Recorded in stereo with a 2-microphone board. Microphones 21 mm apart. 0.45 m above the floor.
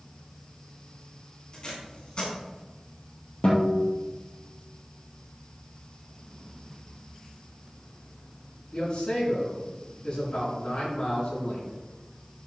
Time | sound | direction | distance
1.5 | tape being pulled | 40° left (ahead or behind) | 4.5 m
3.4 | a guitar | 55° left (ahead or behind) | 4 m
8.7 | a man speaking | 50° left (ahead or behind) | 5 m